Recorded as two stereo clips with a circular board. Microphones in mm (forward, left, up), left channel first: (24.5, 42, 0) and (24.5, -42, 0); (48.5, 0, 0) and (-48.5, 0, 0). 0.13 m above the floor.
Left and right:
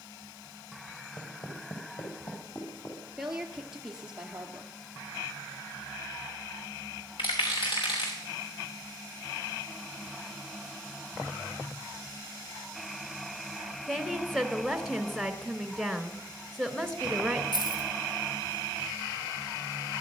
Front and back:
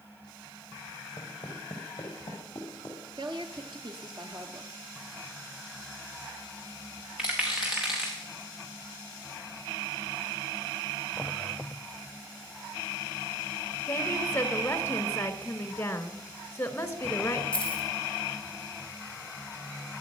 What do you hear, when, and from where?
1.2 s footsteps: 55° left, 4 m; by 3.0 s 45° left, 5 m
3.2 s a woman speaking: 170° right, 2 m
7.2 s a rattle: 100° left, 4 m
13.9 s a woman speaking: 10° left, 1.2 m
17.5 s keys jangling: 80° left, 3.5 m